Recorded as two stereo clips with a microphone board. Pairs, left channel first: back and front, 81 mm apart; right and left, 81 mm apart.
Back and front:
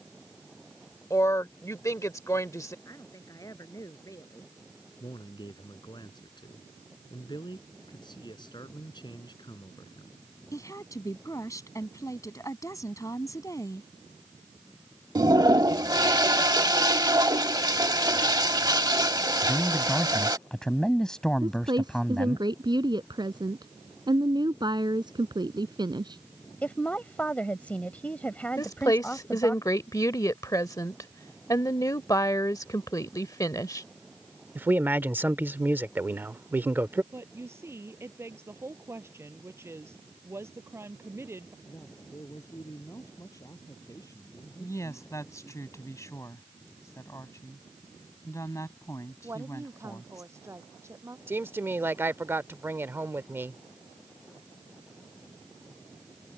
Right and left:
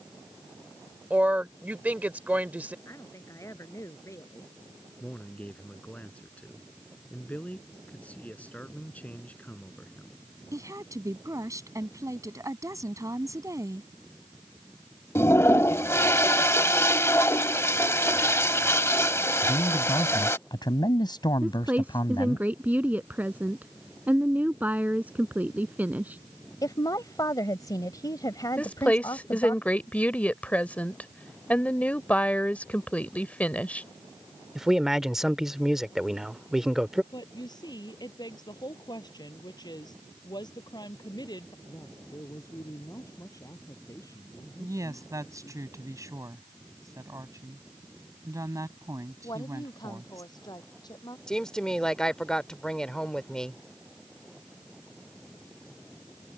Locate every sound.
1.1 s a woman speaking: 155° left
2.9 s a woman speaking: 140° right
5.0 s a man speaking: 160° right
10.5 s a woman speaking: 135° left
15.2 s a toilet flushing: 35° right
19.4 s a man speaking: 100° right
21.4 s a woman speaking: 20° left
26.6 s a woman speaking: 110° right
28.6 s a woman speaking: 155° right
34.5 s a man speaking: 10° left
37.1 s a woman speaking: 60° right
41.6 s a man speaking: 135° right
44.6 s a woman speaking: 135° left
49.2 s a woman speaking: 55° right
51.3 s a woman speaking: 15° right